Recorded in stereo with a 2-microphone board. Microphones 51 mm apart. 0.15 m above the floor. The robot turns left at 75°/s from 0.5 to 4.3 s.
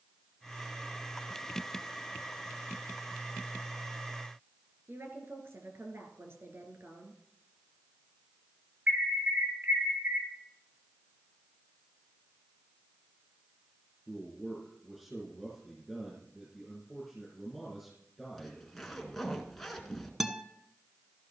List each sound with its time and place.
4.9 s a woman speaking: 55° right (ahead or behind), 2.5 m
8.9 s an alarm: 45° right (ahead or behind), 4 m
14.1 s a man speaking: 5° right (ahead or behind), 5.5 m
18.4 s a zipper: 5° left (ahead or behind), 1.7 m
20.2 s a guitar: 5° right (ahead or behind), 1.0 m